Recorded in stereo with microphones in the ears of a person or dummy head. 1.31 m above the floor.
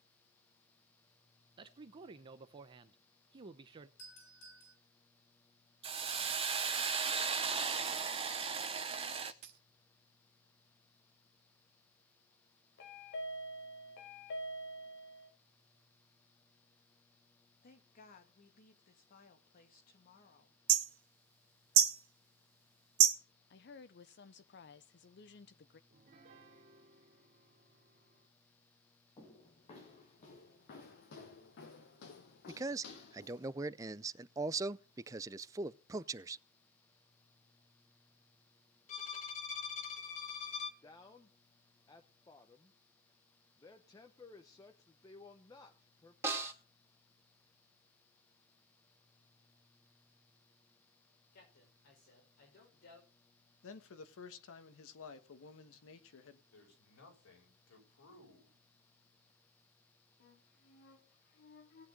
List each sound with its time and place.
1.6 s a man speaking: 30° right (ahead or behind), 0.6 m
4.0 s a doorbell: 75° left (ahead or behind), 7 m
5.8 s a hiss: 35° right (ahead or behind), 0.7 m
9.4 s a dropped coin: 45° right (ahead or behind), 1.0 m
12.8 s a chime: 55° left (ahead or behind), 3 m
17.6 s a woman speaking: 40° left (ahead or behind), 2 m
20.7 s hammering: 65° right (ahead or behind), 1.1 m
23.5 s a woman speaking: 50° left (ahead or behind), 0.9 m
25.9 s a piano: 50° right (ahead or behind), 1.6 m
29.2 s footsteps: 20° left (ahead or behind), 3.5 m; by 33.5 s 55° left (ahead or behind), 3 m
32.5 s a man speaking: 20° right (ahead or behind), 0.5 m
38.9 s a violin: 40° left (ahead or behind), 1.9 m
40.8 s a man speaking: 15° left (ahead or behind), 0.9 m
46.2 s a snare drum: 20° right (ahead or behind), 2 m
51.3 s a man speaking: 50° left (ahead or behind), 5.5 m
53.6 s a man speaking: 80° left, 1.5 m
56.5 s a man speaking: 70° left (ahead or behind), 7.5 m
60.2 s a flute: 55° left (ahead or behind), 2.5 m